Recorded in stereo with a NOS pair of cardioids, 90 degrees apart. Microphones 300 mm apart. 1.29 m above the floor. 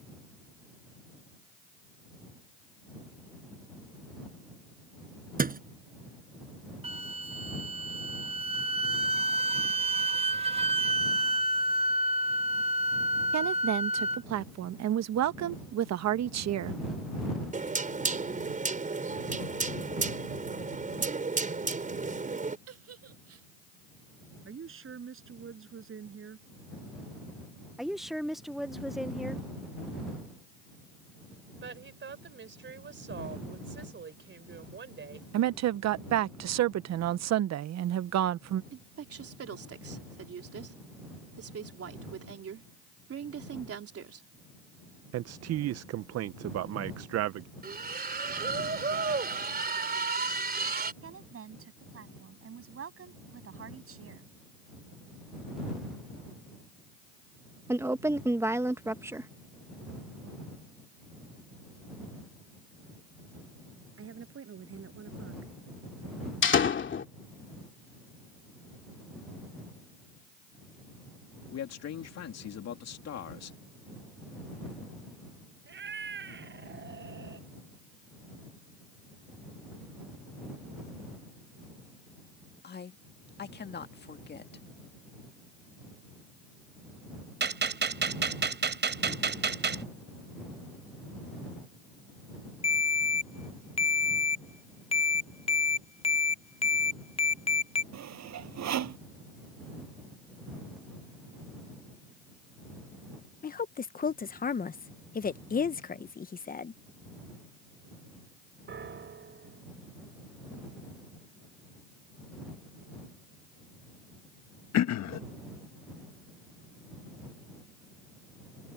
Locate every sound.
5.4 s a thud: 30° right
6.8 s a flute: 20° right
13.3 s a woman speaking: 65° right
17.5 s knocking: 25° right
22.7 s a giggle: 55° right
24.4 s a woman speaking: 45° right
27.8 s a woman speaking: straight ahead
31.6 s a woman speaking: 40° right
35.3 s a woman speaking: 70° right
38.7 s a woman speaking: 55° right
45.1 s a man speaking: 60° right
47.6 s a splash: 35° right
51.0 s a woman speaking: 50° right
57.7 s a woman speaking: 10° right
64.0 s a woman speaking: 50° right
66.4 s a door slam: 45° left
71.5 s a man speaking: 65° left
75.7 s a cat meowing: 40° right
82.6 s a woman speaking: 35° left
87.4 s a gunshot: 35° right
92.6 s a ringtone: 20° left
97.9 s sawing: 70° right
103.4 s a woman speaking: 30° left
108.7 s a piano: 40° right
114.7 s throat clearing: 70° left